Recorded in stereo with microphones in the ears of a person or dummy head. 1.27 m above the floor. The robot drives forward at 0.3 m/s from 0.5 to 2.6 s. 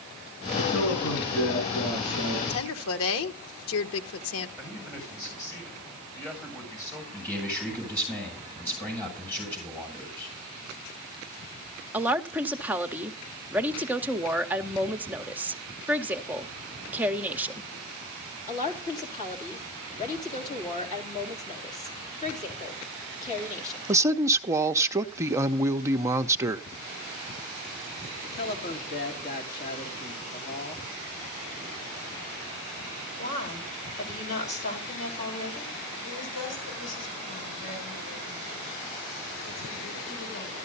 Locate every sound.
0.6 s a man speaking: 85° left, 9 m; by 2.4 s 90° left, 9 m
2.5 s a woman speaking: 80° left, 1.1 m; by 4.5 s 75° left (ahead or behind), 1.1 m
4.6 s a man speaking: 20° left (ahead or behind), 7.5 m
7.1 s a man speaking: 10° left (ahead or behind), 7 m
11.9 s a woman speaking: 10° right (ahead or behind), 0.7 m
18.5 s a woman speaking: 35° left (ahead or behind), 3.5 m
23.9 s a man speaking: 15° right (ahead or behind), 0.5 m
28.2 s a man speaking: 50° left (ahead or behind), 2.5 m
33.2 s a woman speaking: 35° left (ahead or behind), 5.5 m
36.0 s a woman speaking: 65° left (ahead or behind), 8.5 m